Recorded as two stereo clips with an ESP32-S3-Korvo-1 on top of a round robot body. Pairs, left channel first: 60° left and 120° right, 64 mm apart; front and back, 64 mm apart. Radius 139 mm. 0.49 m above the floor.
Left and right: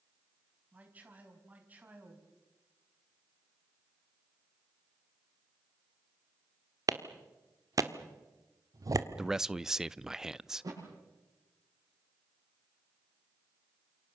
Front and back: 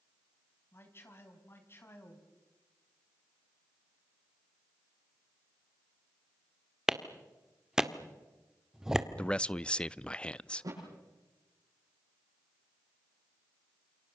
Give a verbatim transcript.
My child, my child. The rest will be safe in my hands.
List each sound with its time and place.
0.7 s a man speaking: 50° right, 4 m
6.9 s a clap: 100° right, 1.6 m
9.2 s a man speaking: 50° right, 0.7 m
10.5 s a thud: 150° right, 10 m